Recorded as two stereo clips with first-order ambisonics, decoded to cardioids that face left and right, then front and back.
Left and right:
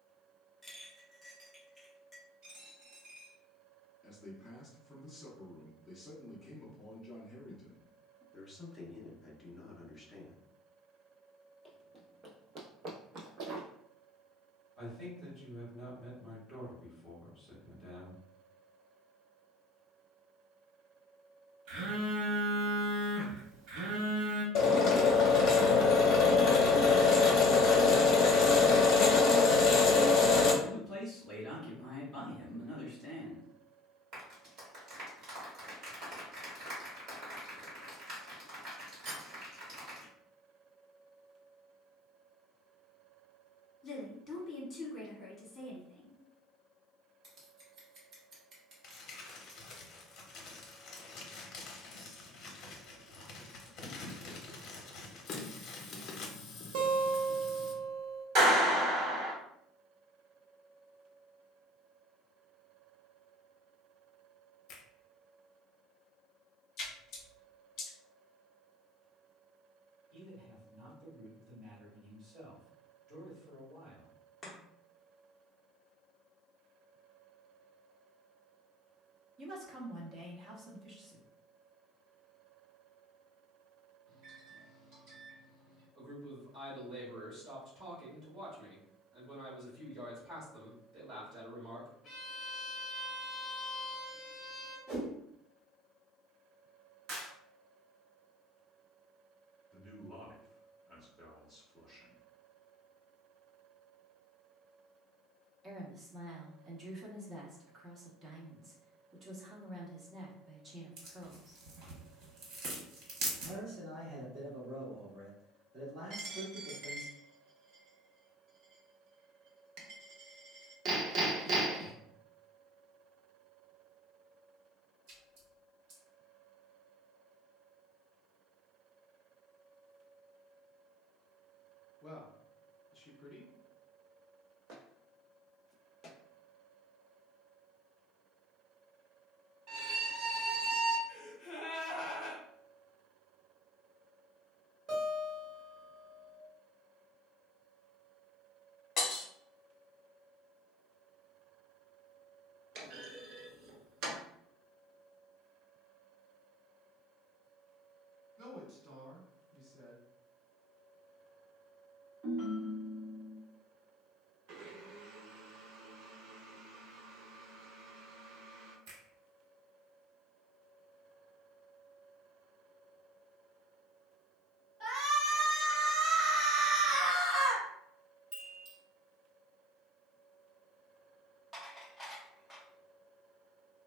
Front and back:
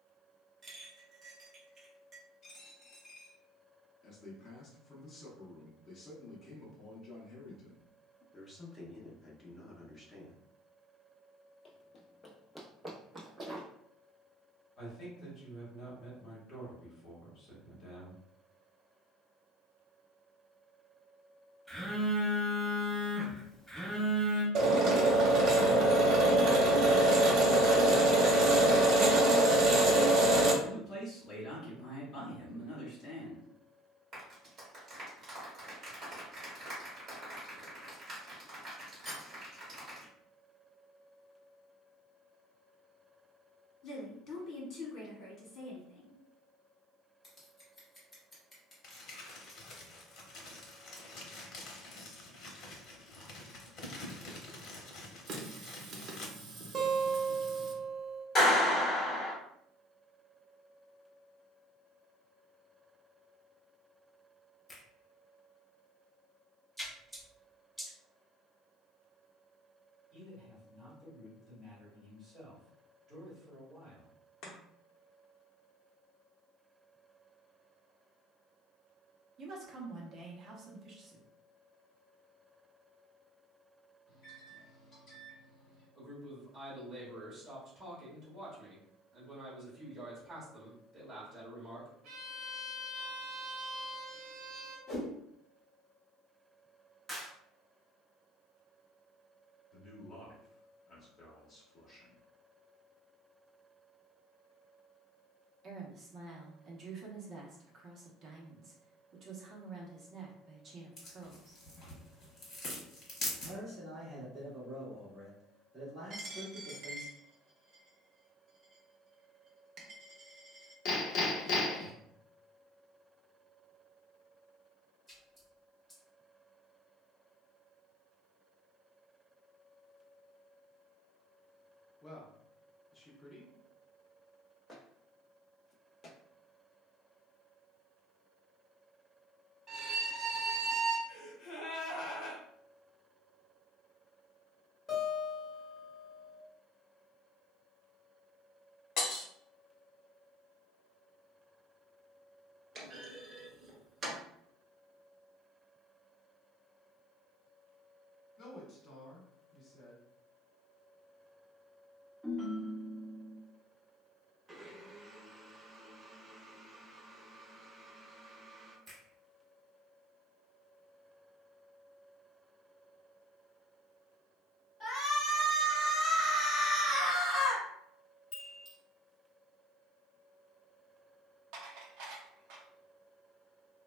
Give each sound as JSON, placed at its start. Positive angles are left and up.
{"t": 0.6, "sound": "a clink", "azimuth_deg": 180, "distance_m": 0.5}
{"t": 2.4, "sound": "a dropped coin", "azimuth_deg": -55, "distance_m": 1.3}
{"t": 4.0, "sound": "a man speaking", "azimuth_deg": 0, "distance_m": 0.6}
{"t": 8.3, "sound": "a man speaking", "azimuth_deg": 25, "distance_m": 0.6}
{"t": 11.7, "sound": "running footsteps", "azimuth_deg": 10, "distance_m": 0.6}
{"t": 14.8, "sound": "a man speaking", "azimuth_deg": -15, "distance_m": 1.2}
{"t": 21.7, "sound": "a phone buzzing", "azimuth_deg": -90, "distance_m": 0.9}
{"t": 24.6, "sound": "a drill", "azimuth_deg": 135, "distance_m": 0.7}
{"t": 30.6, "sound": "a man speaking", "azimuth_deg": -15, "distance_m": 1.4}
{"t": 34.1, "sound": "a clap", "azimuth_deg": -125, "distance_m": 1.4}
{"t": 39.0, "sound": "cutlery clinking", "azimuth_deg": -75, "distance_m": 0.9}
{"t": 43.8, "sound": "a woman speaking", "azimuth_deg": 30, "distance_m": 1.4}
{"t": 47.2, "sound": "scissors", "azimuth_deg": -65, "distance_m": 0.8}
{"t": 48.8, "sound": "crumpling", "azimuth_deg": 45, "distance_m": 0.7}
{"t": 55.3, "sound": "a running tap", "azimuth_deg": 135, "distance_m": 0.5}
{"t": 56.7, "sound": "a guitar", "azimuth_deg": -110, "distance_m": 0.8}
{"t": 58.4, "sound": "a clap", "azimuth_deg": -65, "distance_m": 1.4}
{"t": 64.7, "sound": "a finger snap", "azimuth_deg": 75, "distance_m": 0.6}
{"t": 66.8, "sound": "a splash", "azimuth_deg": 90, "distance_m": 0.6}
{"t": 70.1, "sound": "a man speaking", "azimuth_deg": -120, "distance_m": 1.6}
{"t": 74.4, "sound": "chopping", "azimuth_deg": 10, "distance_m": 0.8}
{"t": 79.4, "sound": "a woman speaking", "azimuth_deg": -135, "distance_m": 0.7}
{"t": 84.1, "sound": "a microwave", "azimuth_deg": -60, "distance_m": 1.5}
{"t": 86.0, "sound": "a man speaking", "azimuth_deg": -125, "distance_m": 1.3}
{"t": 92.0, "sound": "a violin", "azimuth_deg": 155, "distance_m": 0.9}
{"t": 94.9, "sound": "a whoosh", "azimuth_deg": -45, "distance_m": 1.2}
{"t": 97.1, "sound": "a clap", "azimuth_deg": -105, "distance_m": 0.8}
{"t": 99.7, "sound": "a man speaking", "azimuth_deg": -35, "distance_m": 1.2}
{"t": 105.6, "sound": "a woman speaking", "azimuth_deg": -145, "distance_m": 0.7}
{"t": 111.0, "sound": "tearing paper", "azimuth_deg": -60, "distance_m": 1.3}
{"t": 113.4, "sound": "a man speaking", "azimuth_deg": -105, "distance_m": 1.4}
{"t": 116.1, "sound": "a dropped coin", "azimuth_deg": -125, "distance_m": 0.5}
{"t": 120.8, "sound": "hammering", "azimuth_deg": -40, "distance_m": 0.6}
{"t": 125.1, "sound": "a splash", "azimuth_deg": -85, "distance_m": 1.1}
{"t": 132.0, "sound": "a man speaking", "azimuth_deg": 50, "distance_m": 0.5}
{"t": 134.7, "sound": "footsteps", "azimuth_deg": -80, "distance_m": 1.1}
{"t": 139.7, "sound": "a violin", "azimuth_deg": -120, "distance_m": 1.1}
{"t": 141.1, "sound": "a gasp", "azimuth_deg": 35, "distance_m": 1.1}
{"t": 144.9, "sound": "a guitar", "azimuth_deg": -65, "distance_m": 1.6}
{"t": 149.0, "sound": "breaking glass", "azimuth_deg": 35, "distance_m": 0.7}
{"t": 152.8, "sound": "a clunk", "azimuth_deg": -115, "distance_m": 1.1}
{"t": 158.4, "sound": "a man speaking", "azimuth_deg": -55, "distance_m": 1.7}
{"t": 162.2, "sound": "a ringtone", "azimuth_deg": -90, "distance_m": 0.9}
{"t": 164.5, "sound": "a blender", "azimuth_deg": -105, "distance_m": 0.7}
{"t": 168.9, "sound": "a finger snap", "azimuth_deg": -105, "distance_m": 0.8}
{"t": 174.8, "sound": "a shout", "azimuth_deg": -45, "distance_m": 1.6}
{"t": 178.3, "sound": "a chime", "azimuth_deg": -55, "distance_m": 1.5}
{"t": 181.5, "sound": "dishes clattering", "azimuth_deg": 180, "distance_m": 0.5}